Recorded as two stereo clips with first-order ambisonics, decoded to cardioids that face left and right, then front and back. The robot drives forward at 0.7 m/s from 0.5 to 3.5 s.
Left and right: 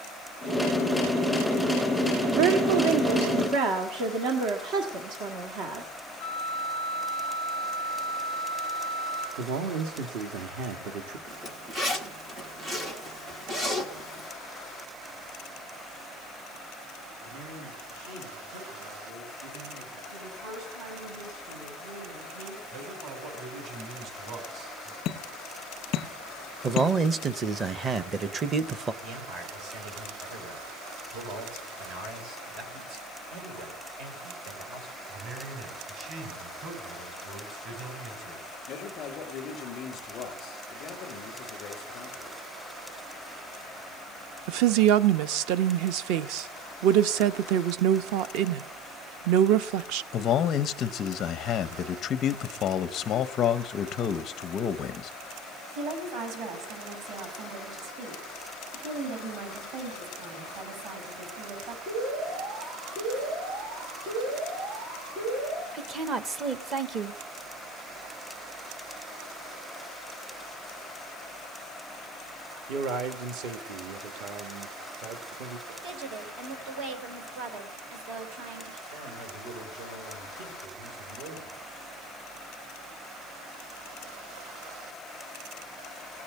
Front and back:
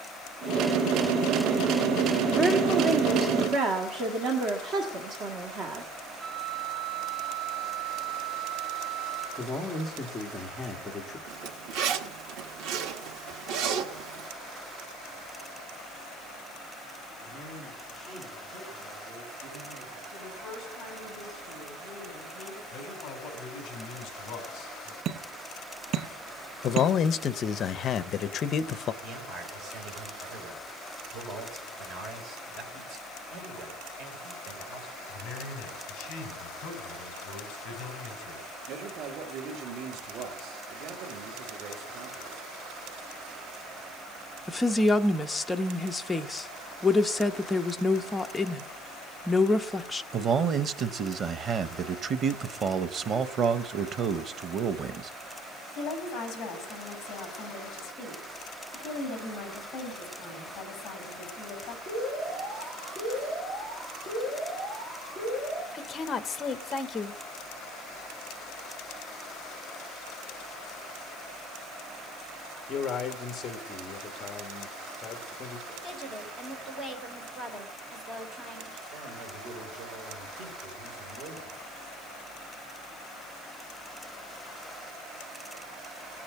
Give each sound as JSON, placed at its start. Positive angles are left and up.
{"t": 2.3, "sound": "a woman speaking", "azimuth_deg": -95, "distance_m": 1.2}
{"t": 6.2, "sound": "a flute", "azimuth_deg": -130, "distance_m": 7.0}
{"t": 9.4, "sound": "a man speaking", "azimuth_deg": -85, "distance_m": 1.4}
{"t": 11.3, "sound": "a zipper", "azimuth_deg": -165, "distance_m": 1.5}
{"t": 17.2, "sound": "a man speaking", "azimuth_deg": -100, "distance_m": 10.0}
{"t": 20.1, "sound": "a woman speaking", "azimuth_deg": -85, "distance_m": 6.0}
{"t": 22.7, "sound": "a man speaking", "azimuth_deg": -50, "distance_m": 4.0}
{"t": 25.1, "sound": "hammering", "azimuth_deg": 135, "distance_m": 2.5}
{"t": 26.6, "sound": "a man speaking", "azimuth_deg": -35, "distance_m": 0.6}
{"t": 29.0, "sound": "a man speaking", "azimuth_deg": -130, "distance_m": 4.5}
{"t": 35.1, "sound": "a man speaking", "azimuth_deg": -50, "distance_m": 5.0}
{"t": 38.7, "sound": "a man speaking", "azimuth_deg": 145, "distance_m": 2.5}
{"t": 44.5, "sound": "a woman speaking", "azimuth_deg": -80, "distance_m": 0.7}
{"t": 50.1, "sound": "a man speaking", "azimuth_deg": 135, "distance_m": 0.7}
{"t": 55.8, "sound": "a woman speaking", "azimuth_deg": -60, "distance_m": 5.0}
{"t": 61.9, "sound": "an alarm", "azimuth_deg": -125, "distance_m": 9.0}
{"t": 65.7, "sound": "a woman speaking", "azimuth_deg": -55, "distance_m": 0.8}
{"t": 72.7, "sound": "a man speaking", "azimuth_deg": -65, "distance_m": 1.3}
{"t": 75.7, "sound": "a woman speaking", "azimuth_deg": -110, "distance_m": 3.0}
{"t": 78.9, "sound": "a man speaking", "azimuth_deg": -130, "distance_m": 3.5}